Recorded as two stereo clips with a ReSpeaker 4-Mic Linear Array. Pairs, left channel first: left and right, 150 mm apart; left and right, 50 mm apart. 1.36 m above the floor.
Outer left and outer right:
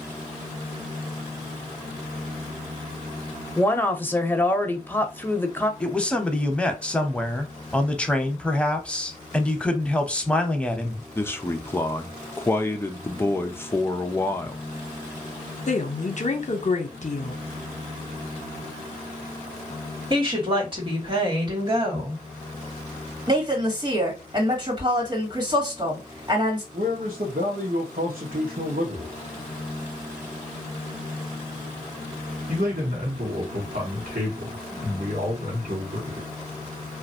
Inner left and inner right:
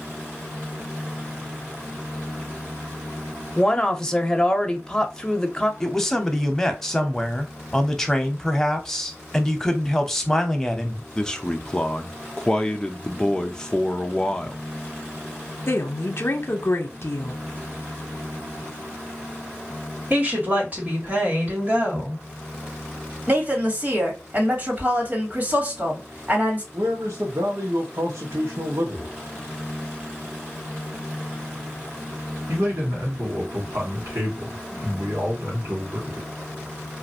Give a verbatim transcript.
One officer had already popped through the con- It was somebody you met somewhere, on the train perhaps, and you couldn't help smiling at him. This reply quieted the boy for a while. They only drink a great deal. He should like to be paid and go. Nathan Lassier and Metropolitan Chrysostom and Ans- Where is the value of constitutional liberty? He laid an envelope upon the table, and we all went over it.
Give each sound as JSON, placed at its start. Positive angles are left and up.
{"t": 3.6, "sound": "a woman speaking", "side_deg": 15, "distance_m": 0.6}
{"t": 5.8, "sound": "a man speaking", "side_deg": 10, "distance_m": 0.7}
{"t": 11.2, "sound": "a man speaking", "side_deg": 15, "distance_m": 0.6}
{"t": 15.7, "sound": "a woman speaking", "side_deg": 55, "distance_m": 0.7}
{"t": 20.1, "sound": "a woman speaking", "side_deg": -35, "distance_m": 2.0}
{"t": 23.3, "sound": "a woman speaking", "side_deg": -30, "distance_m": 2.0}
{"t": 26.7, "sound": "a man speaking", "side_deg": -75, "distance_m": 0.9}
{"t": 32.5, "sound": "a man speaking", "side_deg": -70, "distance_m": 1.5}